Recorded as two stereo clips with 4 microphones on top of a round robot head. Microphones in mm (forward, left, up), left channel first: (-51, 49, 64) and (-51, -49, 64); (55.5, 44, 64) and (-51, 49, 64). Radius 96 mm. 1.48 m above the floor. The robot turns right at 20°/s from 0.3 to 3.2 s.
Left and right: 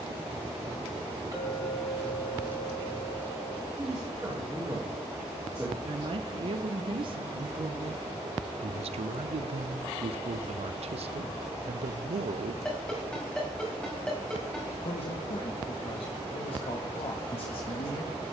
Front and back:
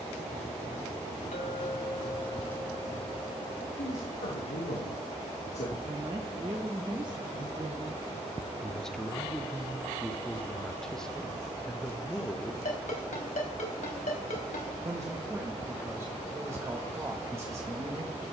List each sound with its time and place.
1.3 s a clink: 25° right, 10 m; by 3.7 s 10° left, 10 m
3.8 s a man speaking: 20° right, 2.5 m
5.8 s a woman speaking: 125° right, 1.0 m
8.6 s a man speaking: 90° right, 0.8 m
12.7 s a ringtone: 5° left, 4 m
14.8 s a man speaking: 115° left, 1.8 m